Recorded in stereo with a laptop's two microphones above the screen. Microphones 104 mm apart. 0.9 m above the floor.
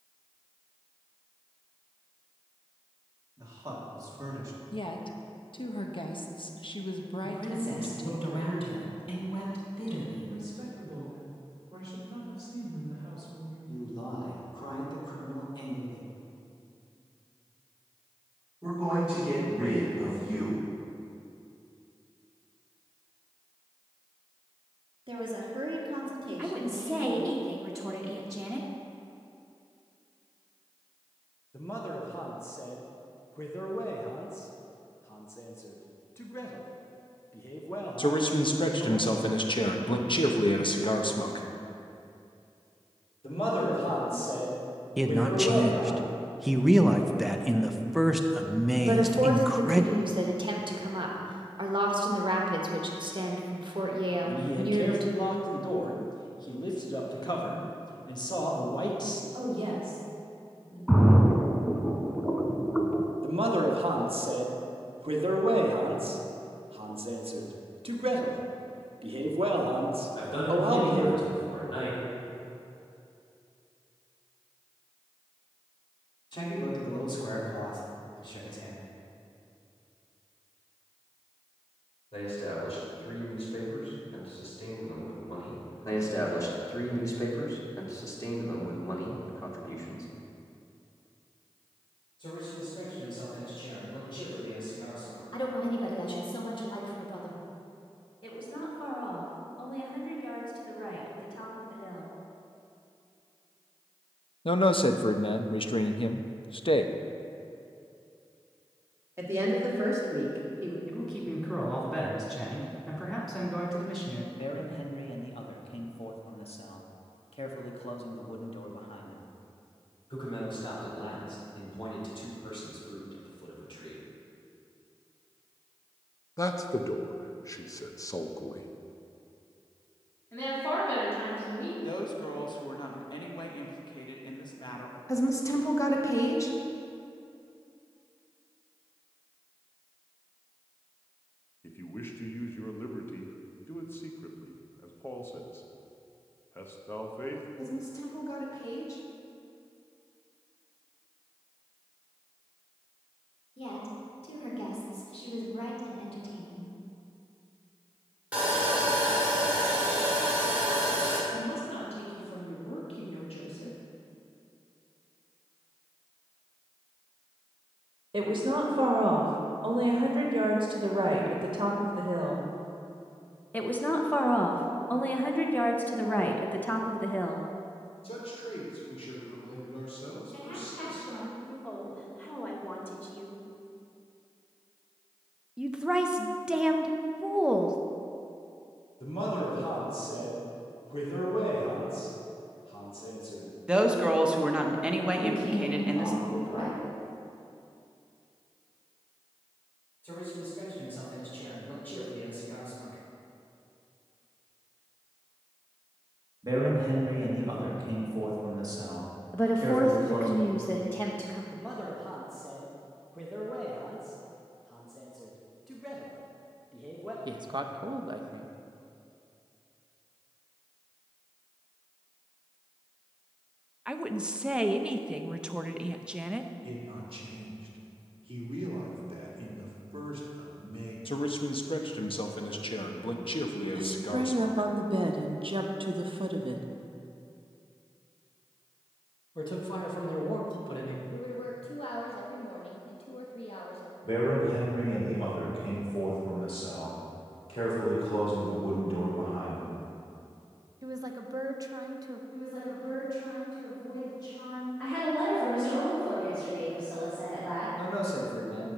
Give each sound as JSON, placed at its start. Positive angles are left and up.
{"t": 3.4, "sound": "a man speaking", "side_deg": -35, "distance_m": 1.5}
{"t": 4.7, "sound": "a woman speaking", "side_deg": 55, "distance_m": 0.7}
{"t": 7.2, "sound": "a woman speaking", "side_deg": 65, "distance_m": 3.0}
{"t": 10.2, "sound": "a woman speaking", "side_deg": -45, "distance_m": 3.0}
{"t": 13.7, "sound": "a man speaking", "side_deg": 50, "distance_m": 1.9}
{"t": 18.6, "sound": "a man speaking", "side_deg": -10, "distance_m": 3.5}
{"t": 25.1, "sound": "a woman speaking", "side_deg": -55, "distance_m": 1.5}
{"t": 26.4, "sound": "a woman speaking", "side_deg": 0, "distance_m": 1.2}
{"t": 31.5, "sound": "a man speaking", "side_deg": 25, "distance_m": 0.9}
{"t": 38.0, "sound": "a man speaking", "side_deg": 55, "distance_m": 0.8}
{"t": 43.2, "sound": "a man speaking", "side_deg": 75, "distance_m": 3.0}
{"t": 45.0, "sound": "a man speaking", "side_deg": 0, "distance_m": 0.6}
{"t": 48.8, "sound": "a woman speaking", "side_deg": -50, "distance_m": 1.2}
{"t": 54.2, "sound": "a man speaking", "side_deg": 45, "distance_m": 1.1}
{"t": 59.3, "sound": "a woman speaking", "side_deg": -60, "distance_m": 2.0}
{"t": 60.9, "sound": "a splash", "side_deg": 0, "distance_m": 1.8}
{"t": 63.2, "sound": "a man speaking", "side_deg": -65, "distance_m": 1.1}
{"t": 70.2, "sound": "a man speaking", "side_deg": 55, "distance_m": 3.0}
{"t": 76.3, "sound": "a man speaking", "side_deg": 50, "distance_m": 2.0}
{"t": 82.1, "sound": "a man speaking", "side_deg": 80, "distance_m": 3.0}
{"t": 85.8, "sound": "a man speaking", "side_deg": 35, "distance_m": 1.9}
{"t": 92.2, "sound": "a man speaking", "side_deg": 50, "distance_m": 3.0}
{"t": 95.3, "sound": "a woman speaking", "side_deg": 55, "distance_m": 1.6}
{"t": 98.2, "sound": "a woman speaking", "side_deg": 60, "distance_m": 2.5}
{"t": 104.5, "sound": "a man speaking", "side_deg": 60, "distance_m": 0.5}
{"t": 109.2, "sound": "a woman speaking", "side_deg": -30, "distance_m": 1.4}
{"t": 110.9, "sound": "a man speaking", "side_deg": 5, "distance_m": 1.8}
{"t": 114.4, "sound": "a man speaking", "side_deg": 75, "distance_m": 1.1}
{"t": 120.1, "sound": "a man speaking", "side_deg": 55, "distance_m": 2.5}
{"t": 126.4, "sound": "a man speaking", "side_deg": 35, "distance_m": 0.5}
{"t": 130.3, "sound": "a woman speaking", "side_deg": 25, "distance_m": 2.0}
{"t": 131.8, "sound": "a woman speaking", "side_deg": 45, "distance_m": 1.0}
{"t": 135.1, "sound": "a woman speaking", "side_deg": 30, "distance_m": 1.1}
{"t": 141.6, "sound": "a man speaking", "side_deg": 20, "distance_m": 0.7}
{"t": 147.6, "sound": "a woman speaking", "side_deg": 30, "distance_m": 1.5}
{"t": 153.6, "sound": "a woman speaking", "side_deg": 75, "distance_m": 2.5}
{"t": 158.3, "sound": "sawing", "side_deg": -15, "distance_m": 1.8}
{"t": 161.3, "sound": "a woman speaking", "side_deg": 70, "distance_m": 1.3}
{"t": 168.1, "sound": "a woman speaking", "side_deg": -50, "distance_m": 1.2}
{"t": 173.5, "sound": "a woman speaking", "side_deg": 15, "distance_m": 0.9}
{"t": 178.0, "sound": "a man speaking", "side_deg": 70, "distance_m": 3.0}
{"t": 180.3, "sound": "a woman speaking", "side_deg": 10, "distance_m": 3.0}
{"t": 181.6, "sound": "a woman speaking", "side_deg": 20, "distance_m": 2.0}
{"t": 185.6, "sound": "a woman speaking", "side_deg": -10, "distance_m": 0.5}
{"t": 189.0, "sound": "a man speaking", "side_deg": 65, "distance_m": 2.5}
{"t": 193.7, "sound": "a woman speaking", "side_deg": -10, "distance_m": 1.0}
{"t": 195.2, "sound": "a woman speaking", "side_deg": 70, "distance_m": 3.0}
{"t": 200.0, "sound": "a man speaking", "side_deg": 15, "distance_m": 3.0}
{"t": 206.4, "sound": "a man speaking", "side_deg": -40, "distance_m": 1.5}
{"t": 209.3, "sound": "a woman speaking", "side_deg": 20, "distance_m": 0.9}
{"t": 211.5, "sound": "a man speaking", "side_deg": 0, "distance_m": 0.8}
{"t": 217.2, "sound": "a man speaking", "side_deg": -45, "distance_m": 0.7}
{"t": 223.8, "sound": "a woman speaking", "side_deg": -10, "distance_m": 0.6}
{"t": 226.6, "sound": "a man speaking", "side_deg": -65, "distance_m": 1.5}
{"t": 231.1, "sound": "a man speaking", "side_deg": 60, "distance_m": 0.8}
{"t": 233.8, "sound": "a woman speaking", "side_deg": -55, "distance_m": 0.8}
{"t": 239.3, "sound": "a man speaking", "side_deg": 50, "distance_m": 1.5}
{"t": 241.1, "sound": "a woman speaking", "side_deg": 70, "distance_m": 1.0}
{"t": 244.0, "sound": "a man speaking", "side_deg": 70, "distance_m": 3.0}
{"t": 250.8, "sound": "a woman speaking", "side_deg": -35, "distance_m": 0.7}
{"t": 252.3, "sound": "a woman speaking", "side_deg": 40, "distance_m": 2.5}
{"t": 254.8, "sound": "a woman speaking", "side_deg": 10, "distance_m": 1.8}
{"t": 257.8, "sound": "a man speaking", "side_deg": 80, "distance_m": 2.5}